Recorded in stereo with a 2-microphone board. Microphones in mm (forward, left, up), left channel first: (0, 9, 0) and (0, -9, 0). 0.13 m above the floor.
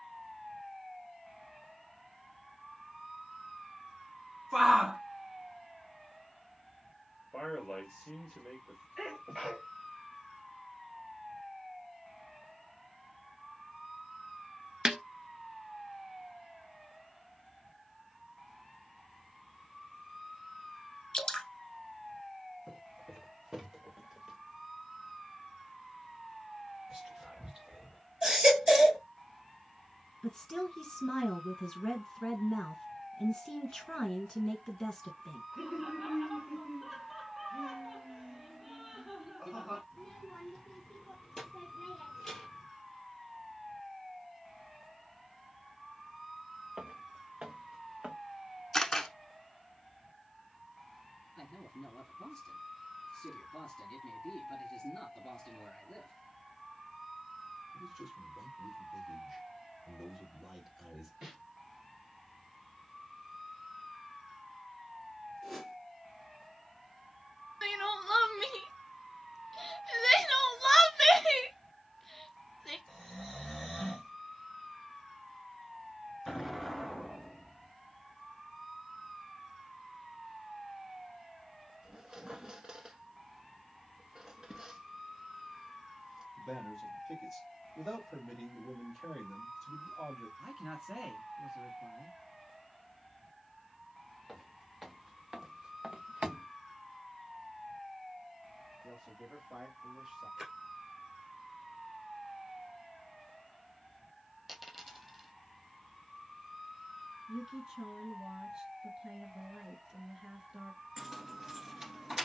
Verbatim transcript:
Fuck! Firelight seemed to make the... But still he smiled with his red thread mouth and seemed trying to make the best of things. I know of no other Boston. City of Boston it may be, but it is not the Boston where I live. It is just one little village, and those with light eyes. They don't love me. They don't love me. They... Banners of the pickets, without permitting the women carrying them to be the object. I cannot say, was the reply. He also gave her five foolish seconds. Yuki-chan watched the play of the light in the half-dark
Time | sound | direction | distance
4.5 | a shout | 25° right (ahead or behind) | 2 m
7.3 | a man speaking | 20° left (ahead or behind) | 2.5 m
9.0 | a sneeze | centre (ahead or behind) | 3 m
14.8 | a snare drum | 40° right (ahead or behind) | 0.6 m
21.1 | dripping | 50° left (ahead or behind) | 0.9 m
22.7 | footsteps | 15° right (ahead or behind) | 2.5 m
26.9 | whispering | 30° right (ahead or behind) | 2.5 m
28.2 | a baby crying | 35° right (ahead or behind) | 2.0 m
30.2 | a woman speaking | 30° left (ahead or behind) | 1.4 m
35.5 | laughter | 5° right (ahead or behind) | 1.0 m
39.9 | a child speaking | 5° left (ahead or behind) | 2.5 m
46.8 | footsteps | 80° right | 0.6 m
48.7 | a camera shutter | 30° left (ahead or behind) | 0.7 m
51.4 | a man speaking | 30° left (ahead or behind) | 2.5 m
57.7 | a man speaking | 10° right (ahead or behind) | 3 m
61.2 | a snare drum | 20° right (ahead or behind) | 2.5 m
65.4 | a whoosh | 5° left (ahead or behind) | 3 m
67.6 | crying | 5° left (ahead or behind) | 0.5 m
72.9 | snoring | 10° left (ahead or behind) | 2.5 m
76.3 | an explosion | 5° right (ahead or behind) | 1.2 m
81.8 | a squeak | 45° right (ahead or behind) | 0.8 m
86.4 | a man speaking | 5° left (ahead or behind) | 3 m
90.4 | a man speaking | 30° right (ahead or behind) | 1.7 m
94.3 | footsteps | 5° right (ahead or behind) | 1.9 m
98.8 | a man speaking | 40° right (ahead or behind) | 2 m
100.4 | a splash | 30° right (ahead or behind) | 2.0 m
104.5 | a dropped coin | 10° right (ahead or behind) | 0.9 m
107.3 | a woman speaking | 50° right (ahead or behind) | 1.7 m
111.0 | keys jangling | 30° right (ahead or behind) | 1.7 m